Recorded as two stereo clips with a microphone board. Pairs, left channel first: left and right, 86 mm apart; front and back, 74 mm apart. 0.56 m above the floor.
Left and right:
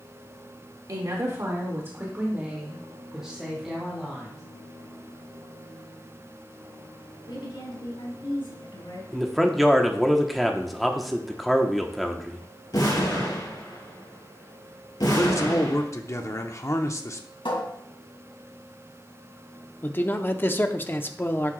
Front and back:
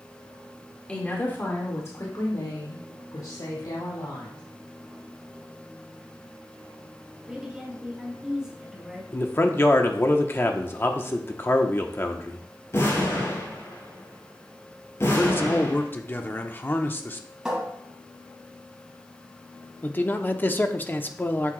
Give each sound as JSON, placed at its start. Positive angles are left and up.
{"t": 0.9, "sound": "a woman speaking", "azimuth_deg": -70, "distance_m": 1.6}
{"t": 7.3, "sound": "a woman speaking", "azimuth_deg": 100, "distance_m": 5.0}
{"t": 9.1, "sound": "a man speaking", "azimuth_deg": 0, "distance_m": 0.9}
{"t": 12.7, "sound": "an explosion", "azimuth_deg": 50, "distance_m": 4.0}
{"t": 15.1, "sound": "a man speaking", "azimuth_deg": 50, "distance_m": 0.9}
{"t": 17.4, "sound": "a cupboard door", "azimuth_deg": 100, "distance_m": 2.0}
{"t": 19.8, "sound": "a man speaking", "azimuth_deg": 45, "distance_m": 0.7}